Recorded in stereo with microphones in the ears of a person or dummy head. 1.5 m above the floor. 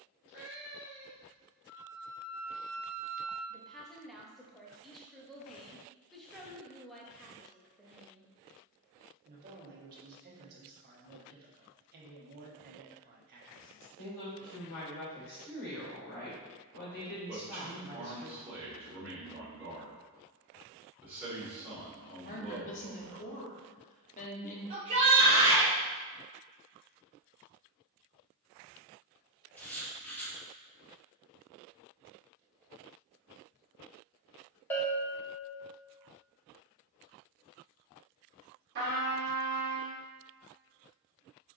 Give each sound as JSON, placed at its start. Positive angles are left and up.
{"t": 0.3, "sound": "a cat meowing", "side_deg": 35, "distance_m": 2.0}
{"t": 1.7, "sound": "a flute", "side_deg": 70, "distance_m": 0.6}
{"t": 3.5, "sound": "a woman speaking", "side_deg": 5, "distance_m": 0.7}
{"t": 9.2, "sound": "a man speaking", "side_deg": -50, "distance_m": 1.0}
{"t": 14.0, "sound": "a woman speaking", "side_deg": 50, "distance_m": 1.8}
{"t": 17.3, "sound": "a man speaking", "side_deg": -5, "distance_m": 1.5}
{"t": 22.2, "sound": "a woman speaking", "side_deg": 40, "distance_m": 0.8}
{"t": 24.7, "sound": "a shout", "side_deg": -30, "distance_m": 1.2}
{"t": 29.6, "sound": "writing", "side_deg": 10, "distance_m": 0.7}
{"t": 34.7, "sound": "a bell", "side_deg": 15, "distance_m": 0.8}
{"t": 38.8, "sound": "a trumpet", "side_deg": -55, "distance_m": 1.3}